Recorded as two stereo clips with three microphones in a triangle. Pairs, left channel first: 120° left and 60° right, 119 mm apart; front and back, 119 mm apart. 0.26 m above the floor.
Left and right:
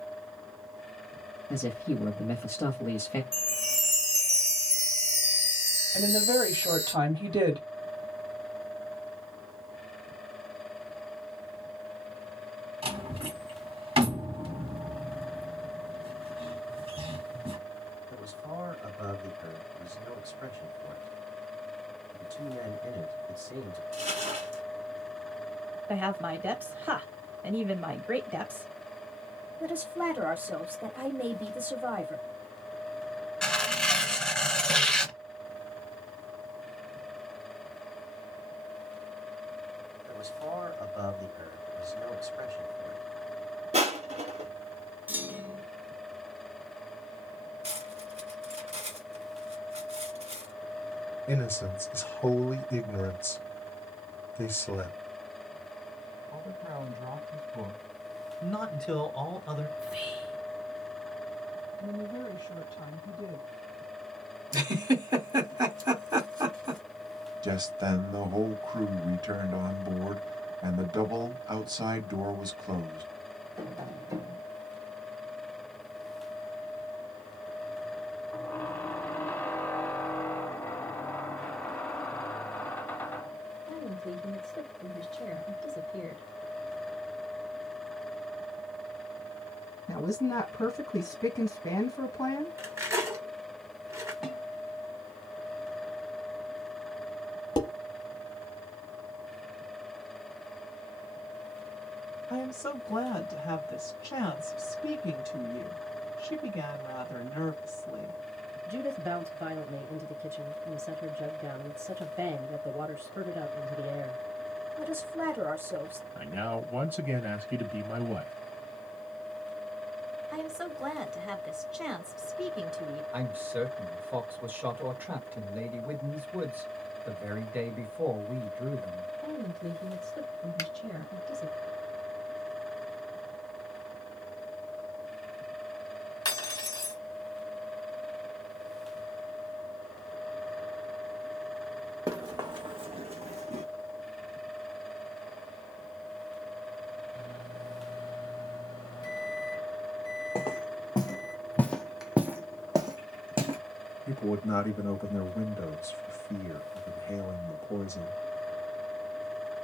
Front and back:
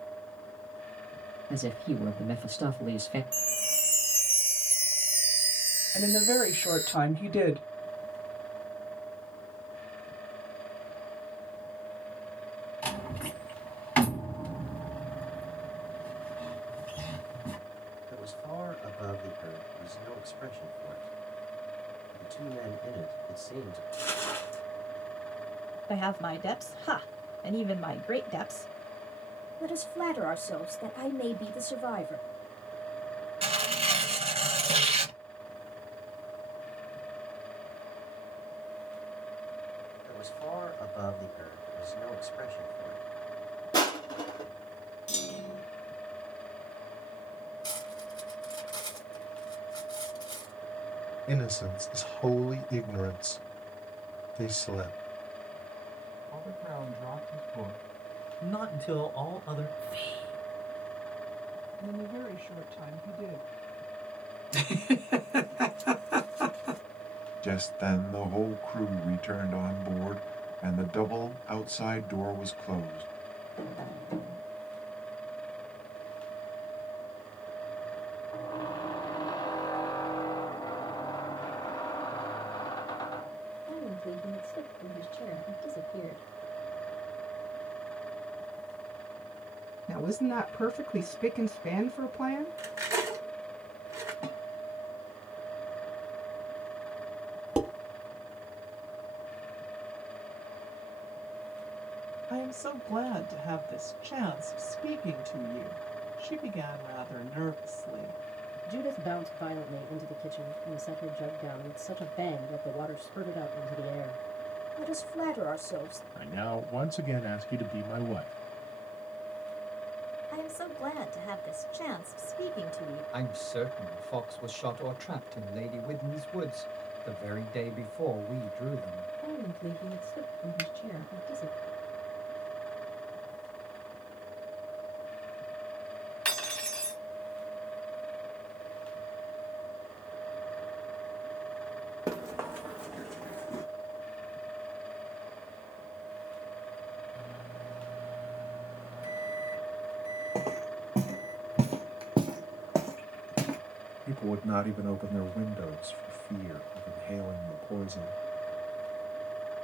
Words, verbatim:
As if he were the Mephistopheles fa- And in a very short time he did. That was far above the earth was no expression for it. The two men in it, it seemed. I have my depths, ha, and even my great depths. Let us flatter ourselves that I may be the survivor. That was far above the earth was no expression for it. Innocence is holy ignorance. They slept. Father Brown dropped his book. Not until all other... And in a very short time he did. Just then the whole crew returned on board, and the double outside door was closed. He had slipped from his chair and disappeared. Now, isn't that perfectly spick and span for a plan? I am so glad to have this chance of speaking to you. She began rather nervously. Judith bounced violently into the kitchen and set her jug down with such a bang that the water spurted out into the air. Let us flatter ourselves. I now once again ask you to be my wife. I am so glad to have this chance of speaking to you. I'm certain the fox was shot or trapped in Lady Widden's woods the very day before we drew them. Violently he had slipped from his chair and disappeared. People would not even open their windows for fear of inhaling the poison.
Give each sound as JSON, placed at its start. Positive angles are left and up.
{"t": 1.5, "sound": "a man speaking", "azimuth_deg": 135, "distance_m": 1.0}
{"t": 3.3, "sound": "a chime", "azimuth_deg": -70, "distance_m": 1.3}
{"t": 5.9, "sound": "a woman speaking", "azimuth_deg": -60, "distance_m": 1.9}
{"t": 12.8, "sound": "a door slam", "azimuth_deg": -75, "distance_m": 1.7}
{"t": 18.1, "sound": "a man speaking", "azimuth_deg": -90, "distance_m": 1.9}
{"t": 23.9, "sound": "crumpling", "azimuth_deg": -70, "distance_m": 1.1}
{"t": 25.9, "sound": "a woman speaking", "azimuth_deg": -5, "distance_m": 1.0}
{"t": 29.6, "sound": "a woman speaking", "azimuth_deg": -25, "distance_m": 0.9}
{"t": 33.4, "sound": "tearing paper", "azimuth_deg": -155, "distance_m": 1.1}
{"t": 40.1, "sound": "a man speaking", "azimuth_deg": -45, "distance_m": 1.7}
{"t": 43.7, "sound": "crushing", "azimuth_deg": -50, "distance_m": 1.2}
{"t": 45.1, "sound": "a clunk", "azimuth_deg": 15, "distance_m": 0.5}
{"t": 47.6, "sound": "cutlery clinking", "azimuth_deg": -45, "distance_m": 1.3}
{"t": 51.3, "sound": "a man speaking", "azimuth_deg": 70, "distance_m": 1.0}
{"t": 56.3, "sound": "a man speaking", "azimuth_deg": -105, "distance_m": 2.0}
{"t": 58.4, "sound": "a man speaking", "azimuth_deg": 45, "distance_m": 0.9}
{"t": 59.8, "sound": "whispering", "azimuth_deg": -125, "distance_m": 1.5}
{"t": 61.8, "sound": "a woman speaking", "azimuth_deg": 110, "distance_m": 1.7}
{"t": 64.5, "sound": "a giggle", "azimuth_deg": -100, "distance_m": 1.6}
{"t": 67.4, "sound": "a man speaking", "azimuth_deg": -70, "distance_m": 1.1}
{"t": 73.6, "sound": "tapping", "azimuth_deg": -45, "distance_m": 0.9}
{"t": 78.3, "sound": "a squeak", "azimuth_deg": 50, "distance_m": 0.5}
{"t": 83.7, "sound": "a woman speaking", "azimuth_deg": 45, "distance_m": 1.0}
{"t": 89.9, "sound": "a woman speaking", "azimuth_deg": 80, "distance_m": 1.8}
{"t": 92.6, "sound": "cutlery clinking", "azimuth_deg": -120, "distance_m": 1.2}
{"t": 94.2, "sound": "a snare drum", "azimuth_deg": -145, "distance_m": 1.5}
{"t": 97.6, "sound": "dishes clattering", "azimuth_deg": 105, "distance_m": 0.8}
{"t": 102.3, "sound": "a woman speaking", "azimuth_deg": 135, "distance_m": 1.2}
{"t": 108.7, "sound": "a woman speaking", "azimuth_deg": -20, "distance_m": 1.2}
{"t": 114.8, "sound": "a woman speaking", "azimuth_deg": -20, "distance_m": 1.1}
{"t": 116.2, "sound": "a man speaking", "azimuth_deg": -5, "distance_m": 1.2}
{"t": 120.3, "sound": "a woman speaking", "azimuth_deg": 15, "distance_m": 0.9}
{"t": 123.1, "sound": "a man speaking", "azimuth_deg": -90, "distance_m": 1.1}
{"t": 129.2, "sound": "a woman speaking", "azimuth_deg": 40, "distance_m": 1.5}
{"t": 130.6, "sound": "a finger snap", "azimuth_deg": 125, "distance_m": 0.8}
{"t": 136.2, "sound": "cutlery clinking", "azimuth_deg": 80, "distance_m": 1.1}
{"t": 142.1, "sound": "running footsteps", "azimuth_deg": -120, "distance_m": 1.2}
{"t": 147.2, "sound": "a microwave", "azimuth_deg": 115, "distance_m": 1.5}
{"t": 150.3, "sound": "footsteps", "azimuth_deg": 160, "distance_m": 1.1}
{"t": 154.1, "sound": "a man speaking", "azimuth_deg": 135, "distance_m": 0.9}